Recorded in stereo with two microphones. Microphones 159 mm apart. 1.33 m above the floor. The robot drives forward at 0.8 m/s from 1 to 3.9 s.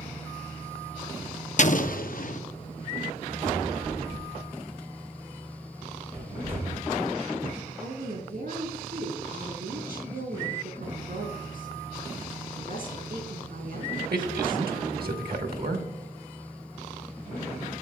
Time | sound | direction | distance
1.6 | an explosion | 50° left (ahead or behind) | 0.7 m
3.4 | a cupboard door | 50° right (ahead or behind) | 3 m
7.8 | a woman speaking | 80° right | 3.5 m
14.1 | a man speaking | 80° right | 1.4 m